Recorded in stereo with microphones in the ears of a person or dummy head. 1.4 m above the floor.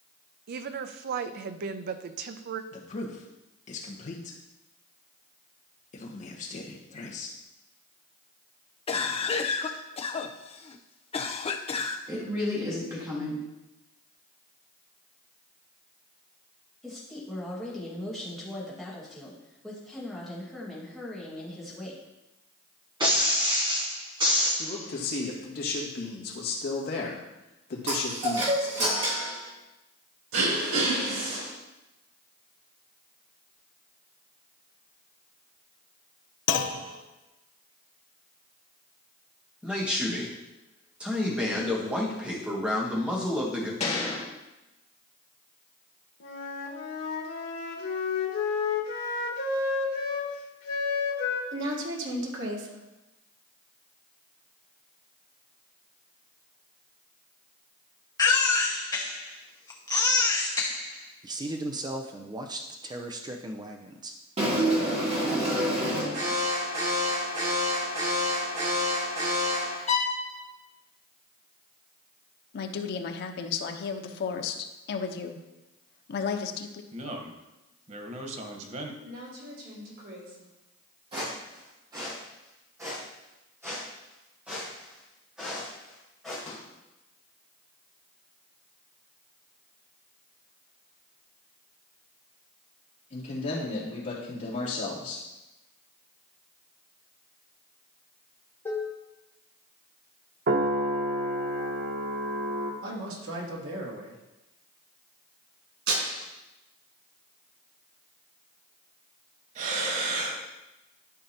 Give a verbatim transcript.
Even her flight had been but the temporary... The proof is complete. If only I've stated thrice. It really isn't becoming. His feet were already in motion toward the battlefield, with Penrod and Herman hurrying in his wake. He looked to see if the dish of beans was still there. The dish of beans. Night shooting. Tiny band of white paper round the muzzle of the guitar. Now to return to Craze. He seated himself and watched the terror-stricken wagons. My duty and my happiness lie here with the forest, and with you. My life is deeply... No, there are no signs of any. Now to return to Craze. In condemning it, we but condemn ourselves. I must drive the bear away.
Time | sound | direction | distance
0.5 | a woman speaking | 55° right (ahead or behind) | 0.5 m
2.7 | a man speaking | 40° left (ahead or behind) | 1.2 m
8.9 | a cough | 35° left (ahead or behind) | 0.7 m
12.1 | a woman speaking | 15° right (ahead or behind) | 3.5 m
16.8 | a woman speaking | 5° left (ahead or behind) | 1.9 m
23.0 | breaking glass | 25° right (ahead or behind) | 4 m
24.6 | a man speaking | 60° left (ahead or behind) | 1.9 m
27.9 | a chime | 40° right (ahead or behind) | 3 m
30.3 | throat clearing | 85° right | 4 m
36.5 | a clunk | 70° left (ahead or behind) | 0.9 m
39.6 | a man speaking | 5° right (ahead or behind) | 1.7 m
43.8 | a gunshot | 40° left (ahead or behind) | 1.7 m
46.2 | a flute | 80° left | 1.7 m
51.5 | a woman speaking | 75° right (ahead or behind) | 1.3 m
58.2 | a baby crying | 20° left (ahead or behind) | 1.1 m
61.2 | a man speaking | 20° right (ahead or behind) | 0.6 m
64.4 | dishes clattering | 35° right (ahead or behind) | 2 m
66.1 | an alarm | 45° right (ahead or behind) | 4 m
69.9 | a violin | 40° left (ahead or behind) | 1.6 m
72.5 | a woman speaking | 65° left (ahead or behind) | 0.9 m
76.9 | a man speaking | 45° right (ahead or behind) | 1.2 m
79.0 | a woman speaking | 55° right (ahead or behind) | 4 m
81.1 | footsteps | 30° right (ahead or behind) | 3 m
86.5 | a pop | 40° left (ahead or behind) | 1.7 m
93.1 | a man speaking | 45° left (ahead or behind) | 3 m
98.7 | dishes clattering | 15° left (ahead or behind) | 1.0 m
100.5 | a piano | 65° right (ahead or behind) | 1.1 m
102.8 | a man speaking | 80° right | 1.9 m
105.9 | tearing paper | 75° right (ahead or behind) | 4.5 m
109.5 | breathing | 55° right (ahead or behind) | 1.7 m